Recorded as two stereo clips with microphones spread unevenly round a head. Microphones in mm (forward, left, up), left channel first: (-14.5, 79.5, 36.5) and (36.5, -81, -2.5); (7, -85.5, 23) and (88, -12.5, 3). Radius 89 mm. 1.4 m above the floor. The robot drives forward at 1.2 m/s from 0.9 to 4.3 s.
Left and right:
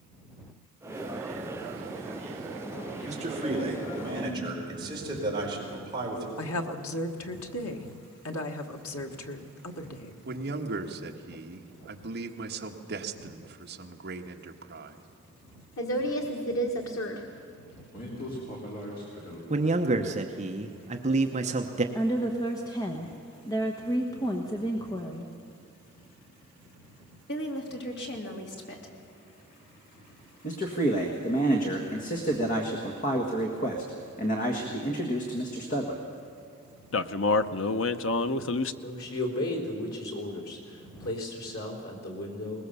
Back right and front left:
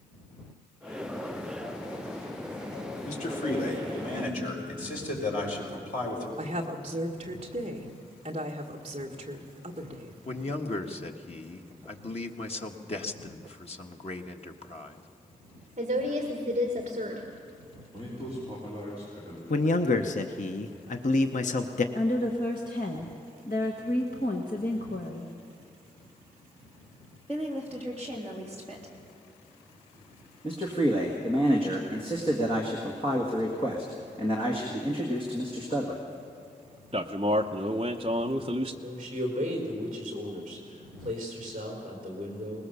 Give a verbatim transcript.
Mister Freeley, the manager, insisted that I should comply with her. I have observed her today, and I have observed her the other day. When younger, said he, I believed myself destined for some great enterprise. As odious as it is absurd. When younger, said he, I believed myself destined. Under the first head, there are three points of inquiry. Billy lifted her chin the least bit. Mister Freeley, the manager, insisted that I should comply with the request, and that I should be introduced to Mister Studley. Doctor Martineau went on with a loose... She obeyed the witch's orders, placed herself at the window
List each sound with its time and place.
3.0 s a man speaking: 125° right, 3.5 m; by 6.3 s 140° right, 4.5 m
6.4 s a woman speaking: 105° left, 1.6 m
10.2 s a man speaking: 110° right, 1.5 m
15.8 s a woman speaking: 90° left, 1.5 m
17.9 s a man speaking: 150° left, 3.5 m
19.5 s a man speaking: 125° right, 0.9 m
21.9 s a woman speaking: straight behind, 1.1 m
27.3 s a woman speaking: 140° left, 3 m
30.4 s a man speaking: 155° left, 1.6 m
36.9 s a man speaking: 110° left, 0.7 m
38.8 s a man speaking: 105° left, 4 m